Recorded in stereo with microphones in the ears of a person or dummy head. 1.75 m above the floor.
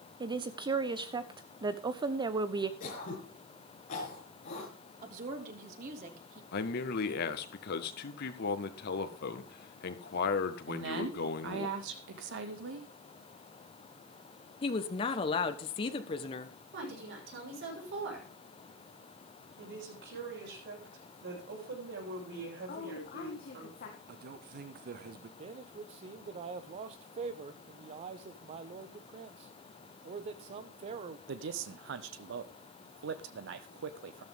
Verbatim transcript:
It is a curious fact that often there will be a absorbed in his music. I merely asked because two people on the telephone inquired when you were going. I asked excitedly. He was not allowed to see the prisoner. Why did you not tell me so before? It is a curious fact that often there will be a heavier oh, green fruit. I don't think there has been. Then it would seem that I have lost favor in the eyes of my lord the prince, or that some fairer. The Disan hunched low, flipped the knife quickly from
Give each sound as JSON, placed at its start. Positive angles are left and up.
{"t": 0.2, "sound": "a woman speaking", "side_deg": -25, "distance_m": 1.0}
{"t": 2.8, "sound": "throat clearing", "side_deg": 45, "distance_m": 5.5}
{"t": 5.0, "sound": "a woman speaking", "side_deg": -50, "distance_m": 3.0}
{"t": 6.5, "sound": "a man speaking", "side_deg": 60, "distance_m": 1.6}
{"t": 10.7, "sound": "a woman speaking", "side_deg": -75, "distance_m": 2.0}
{"t": 14.6, "sound": "a woman speaking", "side_deg": 30, "distance_m": 1.3}
{"t": 16.7, "sound": "a woman speaking", "side_deg": -60, "distance_m": 6.0}
{"t": 19.6, "sound": "a woman speaking", "side_deg": -65, "distance_m": 8.0}
{"t": 22.7, "sound": "a woman speaking", "side_deg": 50, "distance_m": 2.0}
{"t": 24.1, "sound": "a man speaking", "side_deg": -50, "distance_m": 1.0}
{"t": 25.4, "sound": "a man speaking", "side_deg": -35, "distance_m": 0.8}
{"t": 31.3, "sound": "a man speaking", "side_deg": -70, "distance_m": 0.9}